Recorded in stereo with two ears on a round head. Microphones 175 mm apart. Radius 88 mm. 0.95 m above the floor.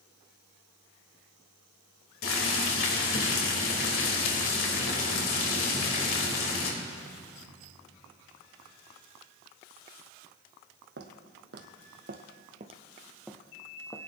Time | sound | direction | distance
2.2 | boiling | 70° left (ahead or behind) | 3 m
11.0 | footsteps | 60° right (ahead or behind) | 2 m